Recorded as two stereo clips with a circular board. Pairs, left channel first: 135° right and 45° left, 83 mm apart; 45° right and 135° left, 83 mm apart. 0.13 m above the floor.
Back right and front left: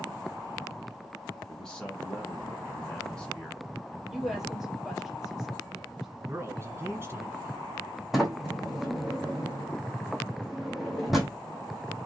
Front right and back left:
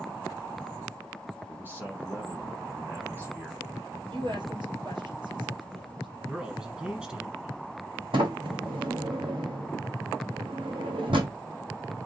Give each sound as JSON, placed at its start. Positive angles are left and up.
{"t": 1.5, "sound": "a man speaking", "azimuth_deg": 160, "distance_m": 1.8}
{"t": 4.1, "sound": "a woman speaking", "azimuth_deg": 130, "distance_m": 2.5}
{"t": 6.3, "sound": "a man speaking", "azimuth_deg": 65, "distance_m": 1.6}
{"t": 8.1, "sound": "a sliding door", "azimuth_deg": 130, "distance_m": 1.3}